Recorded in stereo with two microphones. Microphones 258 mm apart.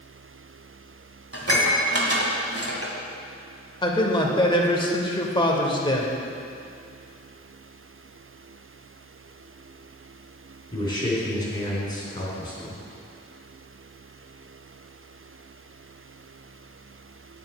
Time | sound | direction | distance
1.3 | dishes clattering | 55° right (ahead or behind) | 1.3 m
3.8 | a man speaking | 15° left (ahead or behind) | 0.9 m
10.7 | a man speaking | 15° left (ahead or behind) | 3 m